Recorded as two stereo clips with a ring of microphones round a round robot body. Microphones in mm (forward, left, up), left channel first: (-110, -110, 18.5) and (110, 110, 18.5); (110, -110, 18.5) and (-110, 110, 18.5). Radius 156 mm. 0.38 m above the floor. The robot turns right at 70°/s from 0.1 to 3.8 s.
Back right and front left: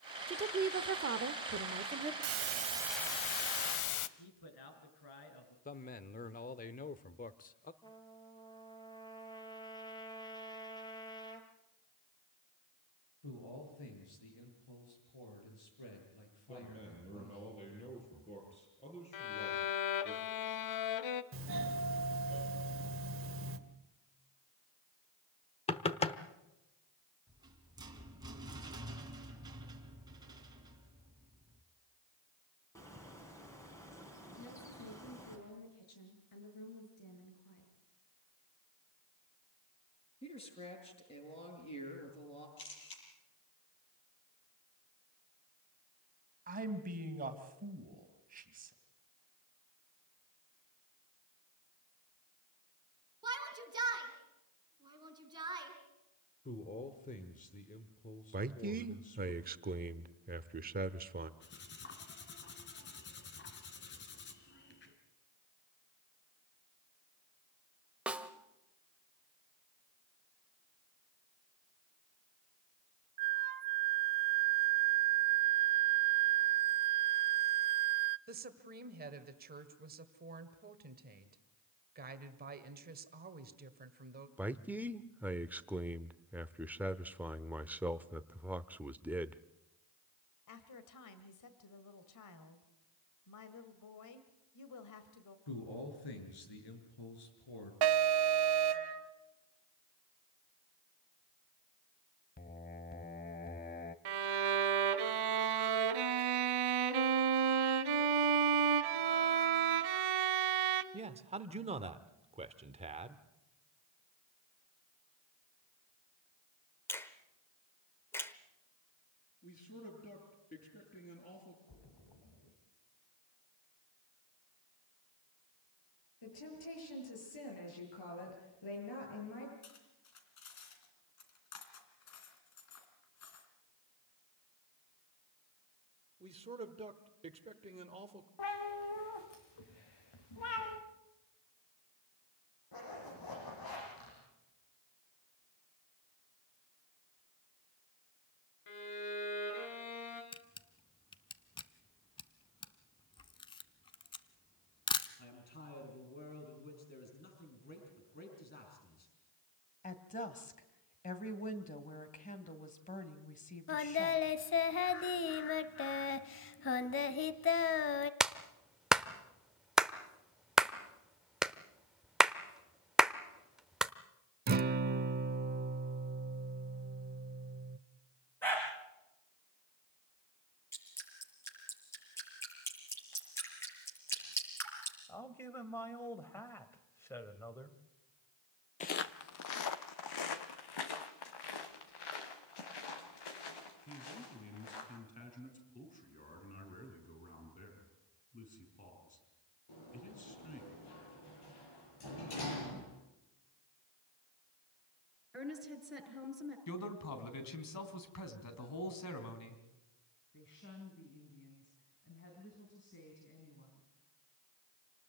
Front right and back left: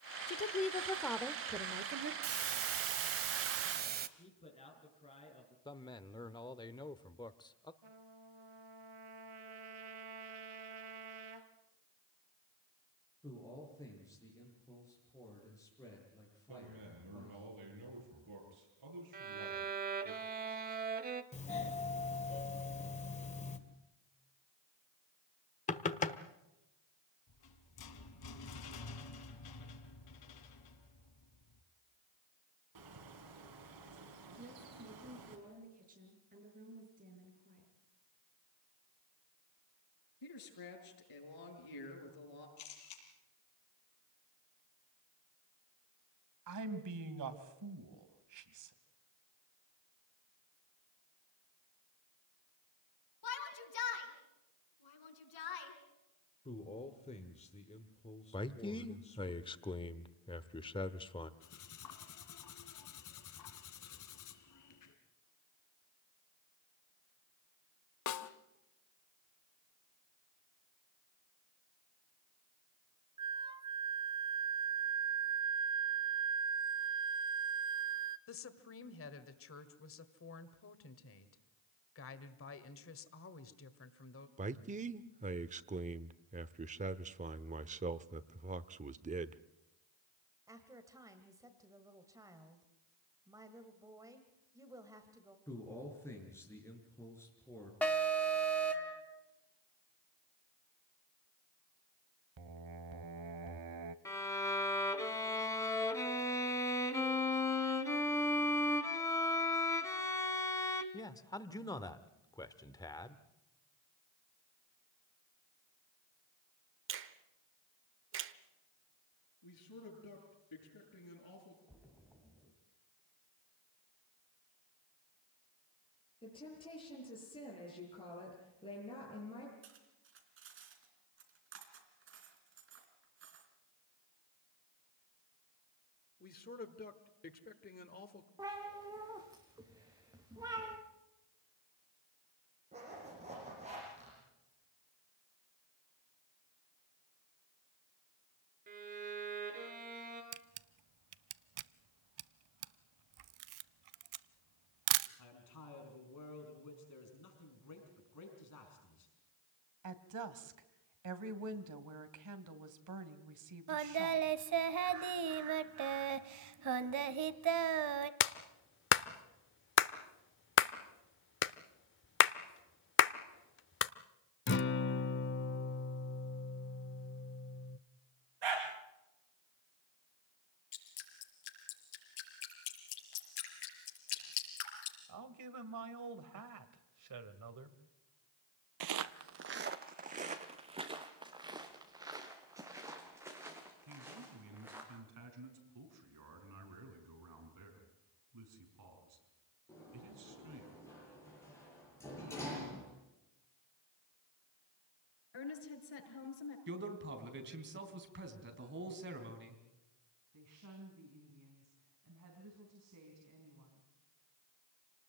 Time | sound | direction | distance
0.3 | a woman speaking | 20° right | 0.9 m
2.2 | a hiss | 85° left | 1.1 m
4.2 | a man speaking | 115° right | 4.5 m
5.7 | a man speaking | 105° right | 0.8 m
7.8 | a trumpet | 145° left | 2.0 m
13.2 | a man speaking | 125° right | 8 m
16.5 | a man speaking | 155° left | 8.5 m
19.1 | a violin | 160° right | 0.9 m
21.3 | a doorbell | 15° left | 1.9 m
25.7 | knocking | 85° right | 1.2 m
27.3 | a rattle | 30° right | 2.5 m
32.8 | a bird | 145° left | 4.5 m
34.4 | a woman speaking | 160° right | 6.5 m
40.2 | a man speaking | 65° right | 6.5 m
42.6 | a camera shutter | 80° right | 5 m
46.5 | a man speaking | 110° left | 2.5 m
53.2 | a shout | 30° right | 4 m
56.5 | a man speaking | 95° right | 1.6 m
58.3 | a man speaking | 15° left | 1.1 m
61.4 | cutlery clinking | 80° right | 2.5 m
68.1 | a snare drum | 40° right | 1.2 m
73.2 | a flute | 60° left | 0.7 m
78.3 | a woman speaking | 10° right | 1.8 m
84.4 | a man speaking | 120° left | 0.8 m
90.5 | a woman speaking | 145° right | 2.0 m
95.5 | a man speaking | 125° right | 5.5 m
97.8 | an alarm | 40° left | 2.0 m
102.4 | singing | 160° left | 0.9 m
104.0 | a violin | 35° left | 1.2 m
110.9 | a man speaking | 15° left | 1.1 m
116.9 | a finger snap | 145° left | 1.1 m
119.4 | a man speaking | 75° right | 7.5 m
121.7 | a splash | 135° right | 3 m
126.2 | a woman speaking | 120° right | 7.5 m
129.6 | cutlery clinking | 175° right | 3 m
136.2 | a man speaking | 10° right | 1.6 m
138.4 | a cat meowing | 145° right | 4.5 m
142.7 | a zipper | 155° right | 9 m
148.7 | a violin | 160° right | 5 m
150.3 | a camera shutter | 150° left | 0.6 m
155.2 | a man speaking | 75° right | 5.5 m
159.8 | a woman speaking | 160° left | 2 m
163.7 | singing | 170° left | 1.0 m
168.2 | a clap | 40° right | 0.8 m
174.5 | a guitar | 5° right | 0.7 m
178.4 | a dog barking | 140° left | 7 m
180.7 | dripping | 55° right | 5 m
185.1 | a man speaking | 145° left | 2.0 m
188.8 | footsteps | 160° left | 0.7 m
193.9 | a man speaking | 160° left | 5.5 m
199.7 | a sliding door | 125° right | 10 m
205.3 | a woman speaking | 45° right | 6 m
206.7 | a man speaking | 170° right | 3.5 m
210.3 | a woman speaking | 170° left | 4 m